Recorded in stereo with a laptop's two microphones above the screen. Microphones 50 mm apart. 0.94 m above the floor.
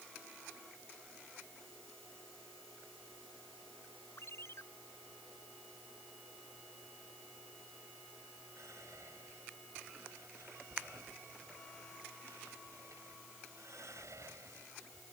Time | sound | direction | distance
4.2 | a ringtone | 65° left (ahead or behind) | ?
8.6 | whispering | 80° right | ?